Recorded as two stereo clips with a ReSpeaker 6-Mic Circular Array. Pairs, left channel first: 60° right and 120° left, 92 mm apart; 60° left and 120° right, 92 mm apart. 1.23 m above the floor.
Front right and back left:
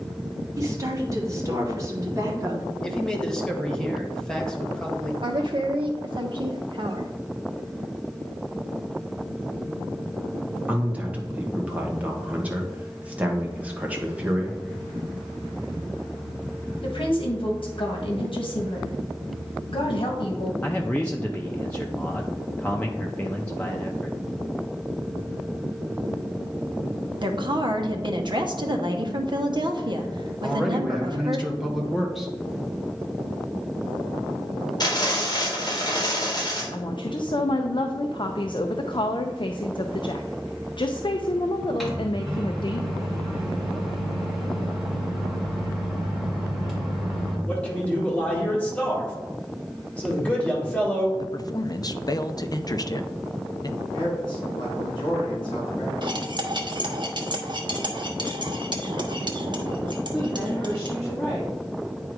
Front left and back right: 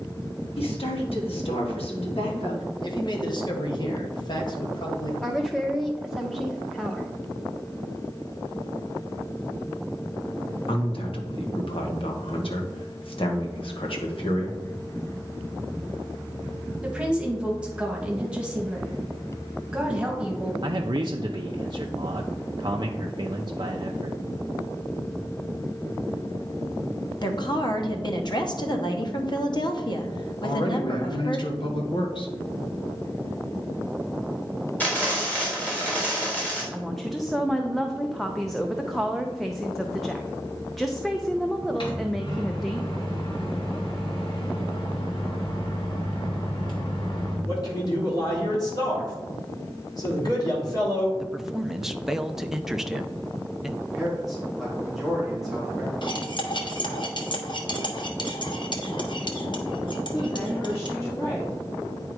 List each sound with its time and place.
0.6 s a woman speaking: 65° left, 2 m
2.8 s a man speaking: 20° left, 1.5 m
5.2 s a woman speaking: 145° left, 0.7 m
10.7 s a man speaking: 45° left, 1.5 m
16.8 s a woman speaking: 40° right, 1.8 m
20.6 s a man speaking: 130° right, 0.5 m
27.2 s a woman speaking: 95° left, 1.0 m
30.4 s a man speaking: 30° left, 1.5 m
34.8 s frying: 10° right, 3.5 m
36.7 s a woman speaking: 30° right, 0.5 m
41.8 s a microwave: 30° left, 2 m
47.5 s a man speaking: 15° left, 3.5 m
51.2 s a man speaking: 35° right, 0.6 m
53.8 s a man speaking: 30° right, 3 m
56.0 s cutlery clinking: 90° left, 1.1 m
60.1 s a woman speaking: straight ahead, 2.5 m